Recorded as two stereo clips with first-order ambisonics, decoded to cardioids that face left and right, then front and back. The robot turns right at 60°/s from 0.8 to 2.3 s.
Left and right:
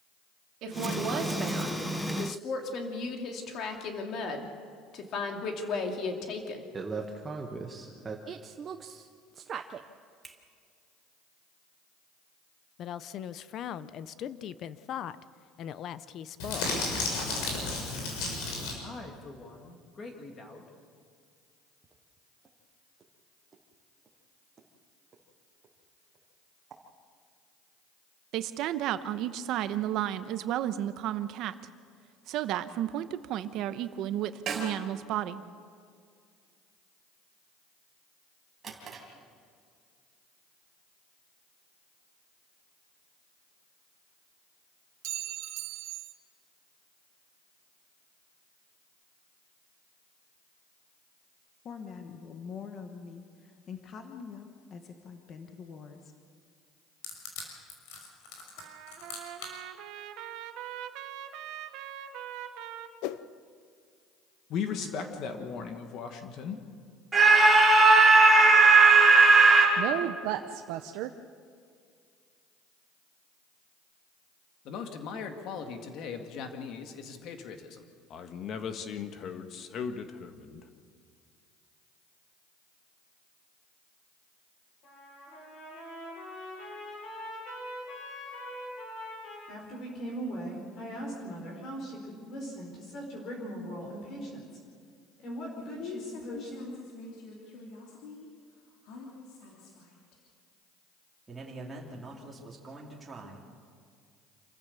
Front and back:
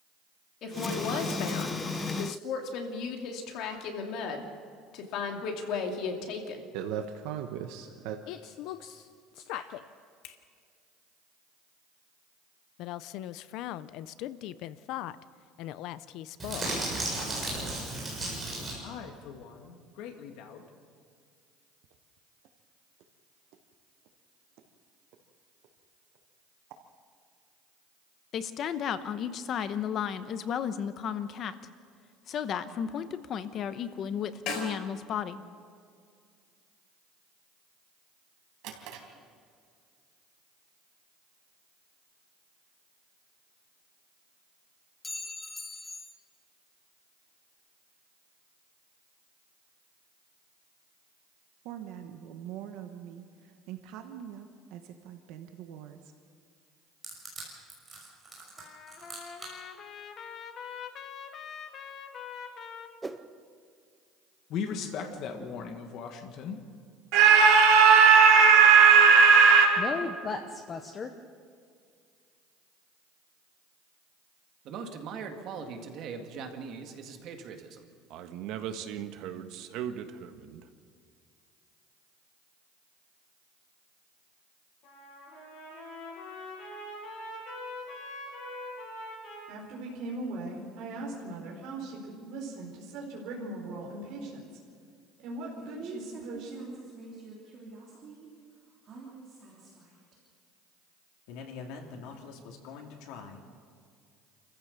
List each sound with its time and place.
0.6 s a woman speaking: 50° right, 2.5 m; by 6.6 s 40° left, 2.5 m
6.7 s a man speaking: 165° right, 1.2 m
8.3 s a woman speaking: 25° right, 0.6 m
10.2 s a finger snap: 10° right, 1.4 m
12.8 s a woman speaking: 35° left, 0.6 m
16.4 s crumpling: 100° left, 7 m
18.8 s a man speaking: 20° left, 1.8 m
21.8 s footsteps: 165° right, 2.5 m; by 26.8 s 155° right, 5 m
28.3 s a woman speaking: 50° right, 0.9 m
34.5 s a snare drum: 35° right, 4 m
38.6 s a drawer: 160° right, 3.5 m
45.0 s a clink: 75° right, 1.2 m
51.6 s a woman speaking: 150° left, 1.3 m
57.0 s crushing: 105° left, 6 m
58.6 s a trumpet: 55° right, 1.2 m
63.0 s a whoosh: 100° left, 0.7 m
64.5 s a man speaking: 45° left, 1.6 m
67.1 s a scream: 165° right, 4.5 m
69.8 s a woman speaking: 65° right, 0.9 m
74.7 s a man speaking: 135° left, 2 m
78.1 s a man speaking: 145° left, 1.4 m
84.8 s a trumpet: 40° left, 9.5 m
89.5 s a woman speaking: 145° left, 4.5 m
95.6 s a woman speaking: 115° left, 3 m
101.3 s a man speaking: 10° right, 2.5 m